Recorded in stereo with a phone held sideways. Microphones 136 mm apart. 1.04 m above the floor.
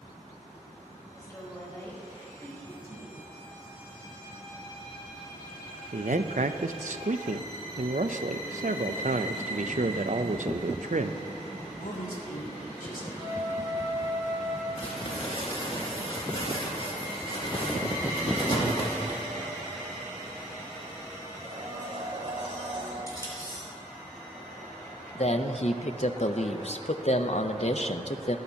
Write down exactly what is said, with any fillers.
He then practiced squeaking and rustling several times to be sure that all was in good trim. Then he picked up the leaves, put them on a dish, and took them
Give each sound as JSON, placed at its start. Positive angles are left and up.
{"t": 1.1, "sound": "a woman speaking", "side_deg": 15, "distance_m": 4.5}
{"t": 5.9, "sound": "a man speaking", "side_deg": -65, "distance_m": 0.6}
{"t": 11.8, "sound": "a man speaking", "side_deg": 85, "distance_m": 3.0}
{"t": 13.1, "sound": "a flute", "side_deg": 65, "distance_m": 3.0}
{"t": 14.8, "sound": "crumpling", "side_deg": 40, "distance_m": 2.5}
{"t": 21.4, "sound": "a blender", "side_deg": -55, "distance_m": 2.5}
{"t": 23.1, "sound": "tape being pulled", "side_deg": 30, "distance_m": 3.5}
{"t": 25.1, "sound": "a man speaking", "side_deg": 55, "distance_m": 0.7}